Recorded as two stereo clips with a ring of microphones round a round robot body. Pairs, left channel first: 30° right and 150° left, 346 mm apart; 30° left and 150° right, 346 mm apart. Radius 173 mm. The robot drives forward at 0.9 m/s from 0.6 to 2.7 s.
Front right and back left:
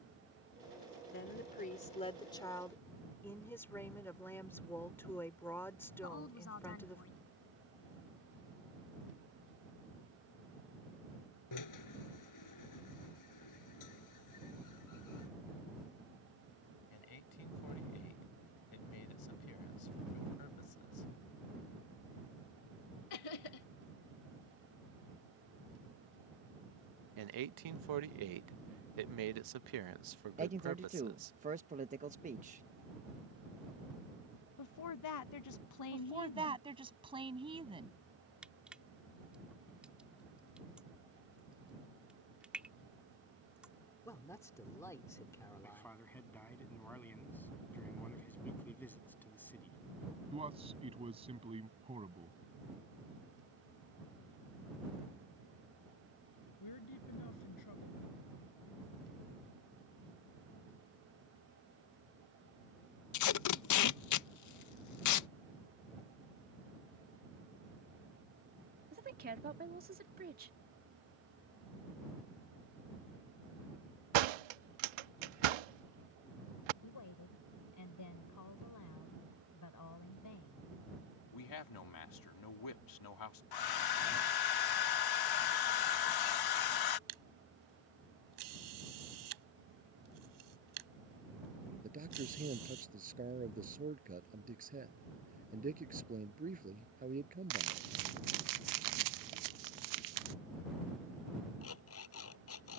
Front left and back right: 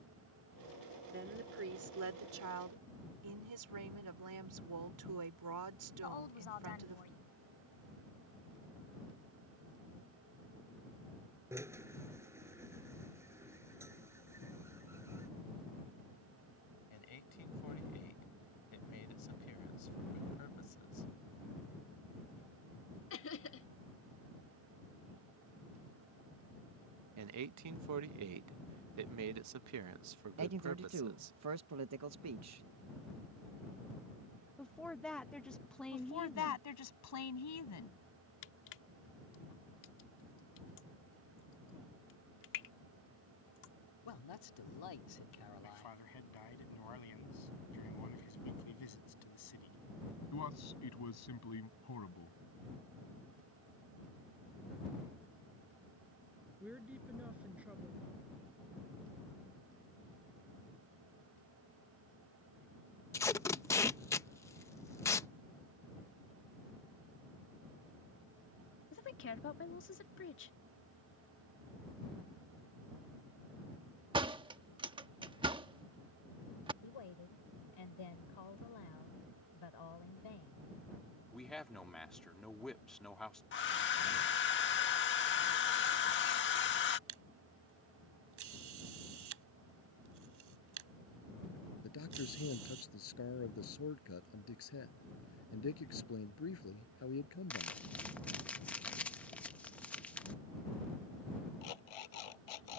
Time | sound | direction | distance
1.1 | a woman speaking | 90° right | ?
6.0 | a woman speaking | 25° left | ?
11.5 | a drill | 65° right | ?
16.9 | a man speaking | straight ahead | ?
23.1 | laughter | 20° right | ?
27.2 | a man speaking | 175° left | ?
30.4 | a man speaking | 150° right | ?
34.6 | a woman speaking | 55° right | ?
35.9 | a woman speaking | 75° left | ?
38.4 | crushing | 65° left | ?
44.0 | a man speaking | 50° left | ?
45.6 | a man speaking | 55° left | ?
50.3 | a man speaking | 75° left | ?
56.6 | a woman speaking | 65° right | ?
63.1 | tape being pulled | 50° right | ?
68.9 | a woman speaking | 85° left | ?
74.1 | a door slam | 135° left | ?
76.8 | a woman speaking | 10° left | ?
81.3 | a man speaking | 60° right | ?
83.5 | a hair dryer | 25° right | ?
87.1 | a camera shutter | 175° left | ?
91.8 | a man speaking | 80° left | ?
97.5 | crumpling | 115° left | ?
101.6 | an alarm clock | 25° left | ?